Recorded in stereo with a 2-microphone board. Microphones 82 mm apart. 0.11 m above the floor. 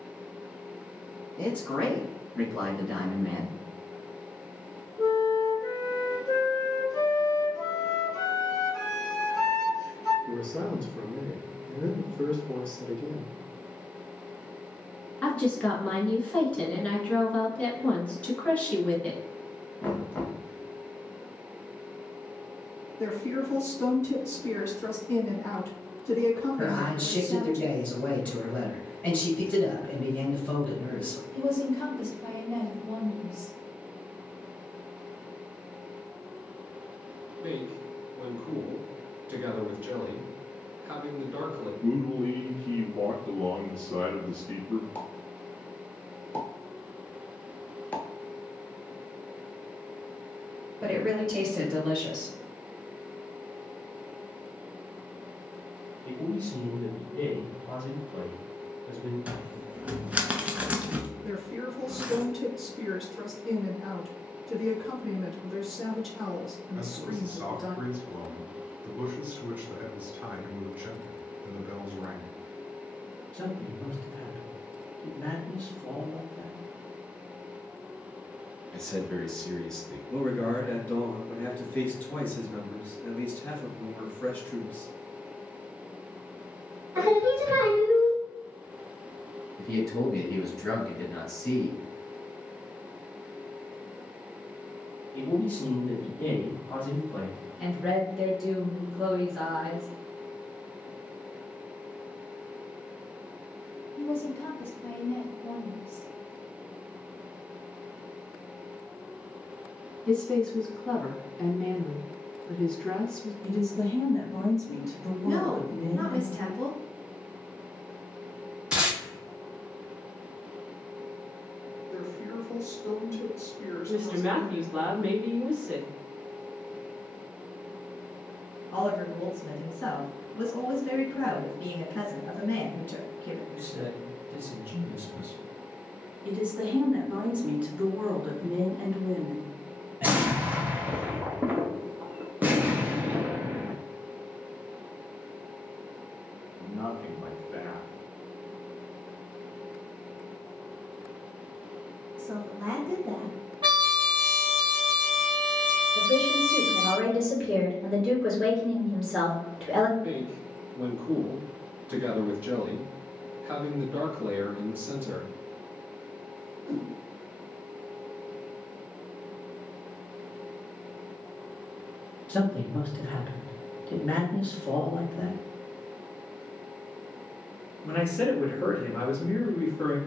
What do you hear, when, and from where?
1.4 s a man speaking: 20° left (ahead or behind), 1.4 m; by 3.5 s 25° right (ahead or behind), 1.3 m
5.0 s a flute: 55° left (ahead or behind), 1.7 m
10.3 s a man speaking: 15° left (ahead or behind), 1.5 m
15.2 s a woman speaking: 20° left (ahead or behind), 1.1 m
19.8 s knocking: 25° left (ahead or behind), 0.8 m
23.0 s a woman speaking: 35° left (ahead or behind), 1.8 m
26.6 s a man speaking: 20° left (ahead or behind), 2.0 m
31.3 s a woman speaking: 30° left (ahead or behind), 1.8 m
37.4 s a man speaking: 20° right (ahead or behind), 1.1 m
41.8 s a man speaking: 15° left (ahead or behind), 1.2 m
45.0 s a pop: 25° left (ahead or behind), 0.7 m
50.8 s a woman speaking: 5° right (ahead or behind), 1.9 m
56.0 s a man speaking: 20° left (ahead or behind), 2.0 m
59.3 s a cupboard door: 15° right (ahead or behind), 0.5 m
61.2 s a woman speaking: centre (ahead or behind), 1.3 m
66.7 s a man speaking: 20° right (ahead or behind), 1.2 m
73.3 s a man speaking: 20° left (ahead or behind), 1.3 m
78.7 s a man speaking: 10° left (ahead or behind), 1.4 m
80.1 s a man speaking: 25° left (ahead or behind), 1.4 m
87.0 s singing: 30° right (ahead or behind), 1.4 m
89.6 s a man speaking: 10° left (ahead or behind), 1.6 m
95.1 s a man speaking: 25° left (ahead or behind), 1.4 m
97.6 s a woman speaking: centre (ahead or behind), 1.4 m
104.0 s a woman speaking: 30° left (ahead or behind), 1.8 m
110.1 s a woman speaking: 15° left (ahead or behind), 1.2 m
113.4 s a woman speaking: 45° left (ahead or behind), 1.8 m
115.2 s a woman speaking: 20° left (ahead or behind), 1.6 m
118.7 s tape being pulled: 10° right (ahead or behind), 1.1 m
121.9 s a woman speaking: 35° left (ahead or behind), 1.4 m
123.9 s a woman speaking: 15° right (ahead or behind), 1.4 m
128.7 s a woman speaking: 25° left (ahead or behind), 1.2 m
133.5 s a man speaking: 25° right (ahead or behind), 1.4 m
136.2 s a woman speaking: 15° right (ahead or behind), 1.2 m
140.0 s an explosion: 20° right (ahead or behind), 0.7 m
146.5 s a man speaking: 20° left (ahead or behind), 1.1 m
152.2 s a woman speaking: 25° right (ahead or behind), 1.7 m
153.6 s a trumpet: 75° right (ahead or behind), 0.6 m
155.9 s a woman speaking: 5° right (ahead or behind), 1.9 m
160.0 s a man speaking: 20° right (ahead or behind), 1.7 m
166.7 s a whoosh: 45° right (ahead or behind), 1.0 m
172.3 s a man speaking: 20° left (ahead or behind), 1.2 m
177.8 s a man speaking: 30° left (ahead or behind), 1.2 m